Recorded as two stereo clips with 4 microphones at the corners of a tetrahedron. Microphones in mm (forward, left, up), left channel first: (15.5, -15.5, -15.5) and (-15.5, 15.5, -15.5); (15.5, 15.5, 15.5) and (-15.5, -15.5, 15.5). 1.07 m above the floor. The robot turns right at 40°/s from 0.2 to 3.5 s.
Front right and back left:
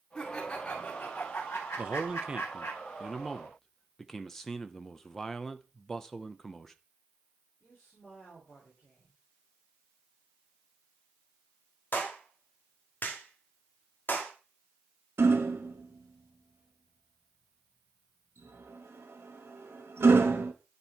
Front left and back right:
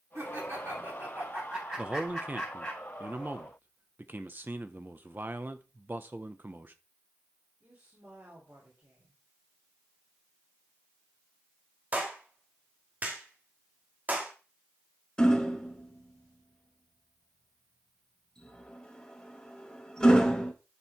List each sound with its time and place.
0.1 s laughter: 130° right, 3 m; by 2.8 s 25° right, 3 m
1.8 s a man speaking: 165° left, 0.7 m; by 6.8 s 125° right, 0.7 m
7.6 s a woman speaking: 100° right, 3.5 m
11.9 s a clap: 85° right, 1.7 m
15.2 s hammering: 115° left, 1.0 m